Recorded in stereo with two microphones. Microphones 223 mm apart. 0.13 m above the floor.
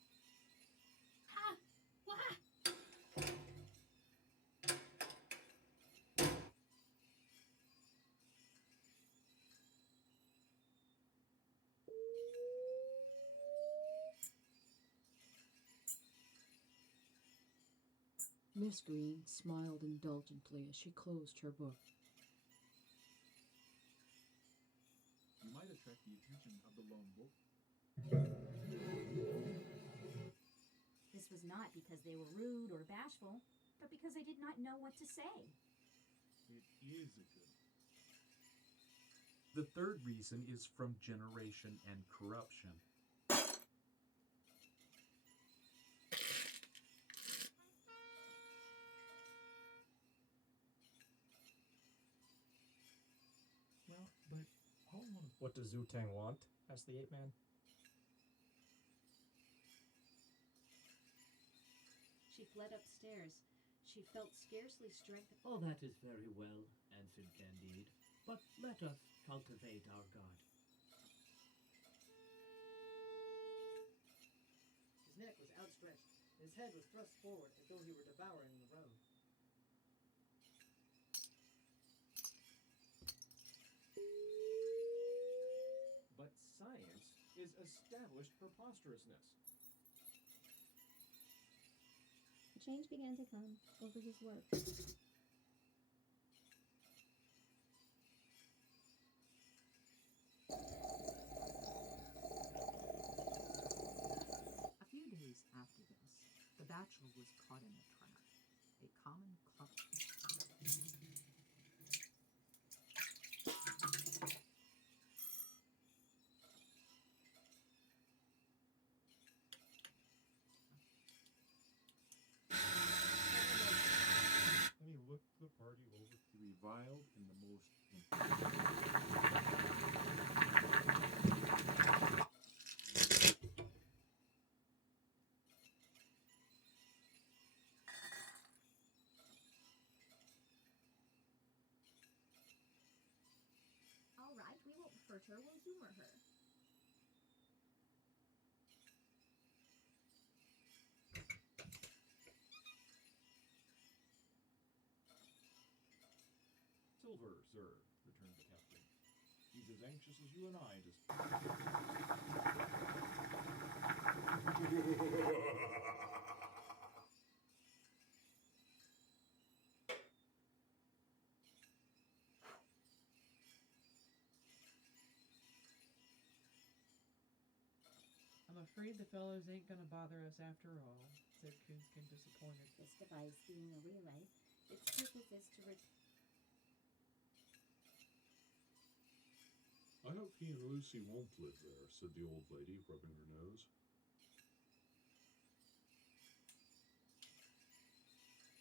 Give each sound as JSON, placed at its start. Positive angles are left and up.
{"t": 1.3, "sound": "a scream", "side_deg": -15, "distance_m": 1.6}
{"t": 2.6, "sound": "a door slam", "side_deg": -50, "distance_m": 1.7}
{"t": 11.9, "sound": "an explosion", "side_deg": -40, "distance_m": 1.4}
{"t": 14.2, "sound": "hammering", "side_deg": -60, "distance_m": 1.7}
{"t": 18.6, "sound": "a woman speaking", "side_deg": -25, "distance_m": 1.1}
{"t": 25.4, "sound": "a man speaking", "side_deg": -10, "distance_m": 1.8}
{"t": 28.0, "sound": "a toilet flushing", "side_deg": -5, "distance_m": 1.9}
{"t": 31.1, "sound": "a woman speaking", "side_deg": -10, "distance_m": 2.5}
{"t": 36.5, "sound": "a man speaking", "side_deg": -20, "distance_m": 1.4}
{"t": 39.5, "sound": "a man speaking", "side_deg": -15, "distance_m": 1.5}
{"t": 43.3, "sound": "breaking glass", "side_deg": 10, "distance_m": 0.7}
{"t": 46.1, "sound": "crushing", "side_deg": -40, "distance_m": 0.9}
{"t": 47.6, "sound": "a trumpet", "side_deg": -70, "distance_m": 1.6}
{"t": 53.9, "sound": "a man speaking", "side_deg": 40, "distance_m": 1.5}
{"t": 55.4, "sound": "a man speaking", "side_deg": 20, "distance_m": 1.7}
{"t": 62.3, "sound": "a woman speaking", "side_deg": -30, "distance_m": 2.0}
{"t": 65.4, "sound": "a man speaking", "side_deg": -35, "distance_m": 2.0}
{"t": 72.1, "sound": "a violin", "side_deg": 80, "distance_m": 0.9}
{"t": 75.1, "sound": "a man speaking", "side_deg": 35, "distance_m": 2.0}
{"t": 81.1, "sound": "a clink", "side_deg": -5, "distance_m": 0.9}
{"t": 84.0, "sound": "an explosion", "side_deg": -65, "distance_m": 0.6}
{"t": 86.1, "sound": "a man speaking", "side_deg": -15, "distance_m": 2.0}
{"t": 89.4, "sound": "keys jangling", "side_deg": -10, "distance_m": 1.5}
{"t": 92.5, "sound": "a woman speaking", "side_deg": -25, "distance_m": 2.0}
{"t": 94.5, "sound": "writing", "side_deg": -10, "distance_m": 2.0}
{"t": 100.5, "sound": "boiling", "side_deg": 40, "distance_m": 0.7}
{"t": 104.8, "sound": "a woman speaking", "side_deg": 10, "distance_m": 1.1}
{"t": 109.8, "sound": "dripping", "side_deg": -45, "distance_m": 1.7}
{"t": 113.5, "sound": "a snare drum", "side_deg": -75, "distance_m": 0.8}
{"t": 115.2, "sound": "a doorbell", "side_deg": -15, "distance_m": 2.0}
{"t": 119.5, "sound": "crushing", "side_deg": -25, "distance_m": 1.4}
{"t": 122.5, "sound": "crushing", "side_deg": -35, "distance_m": 0.7}
{"t": 124.8, "sound": "a man speaking", "side_deg": 25, "distance_m": 1.5}
{"t": 126.3, "sound": "a man speaking", "side_deg": -15, "distance_m": 1.1}
{"t": 128.1, "sound": "boiling", "side_deg": -30, "distance_m": 0.6}
{"t": 131.2, "sound": "tape being pulled", "side_deg": -40, "distance_m": 0.9}
{"t": 133.4, "sound": "a cupboard door", "side_deg": -70, "distance_m": 0.9}
{"t": 137.9, "sound": "dishes clattering", "side_deg": -10, "distance_m": 1.2}
{"t": 144.2, "sound": "a woman speaking", "side_deg": -15, "distance_m": 1.3}
{"t": 151.1, "sound": "a pop", "side_deg": -50, "distance_m": 2.5}
{"t": 152.5, "sound": "a squeak", "side_deg": 50, "distance_m": 0.8}
{"t": 157.0, "sound": "a man speaking", "side_deg": 25, "distance_m": 2.0}
{"t": 161.1, "sound": "boiling", "side_deg": -50, "distance_m": 1.4}
{"t": 164.3, "sound": "laughter", "side_deg": -15, "distance_m": 2.5}
{"t": 169.9, "sound": "a clap", "side_deg": 30, "distance_m": 1.6}
{"t": 172.4, "sound": "breathing", "side_deg": 0, "distance_m": 1.8}
{"t": 178.5, "sound": "a woman speaking", "side_deg": -5, "distance_m": 2.5}
{"t": 182.8, "sound": "a woman speaking", "side_deg": -35, "distance_m": 2.0}
{"t": 184.9, "sound": "a camera shutter", "side_deg": 25, "distance_m": 1.4}
{"t": 190.0, "sound": "a man speaking", "side_deg": -30, "distance_m": 1.9}
{"t": 196.5, "sound": "a finger snap", "side_deg": -40, "distance_m": 2.0}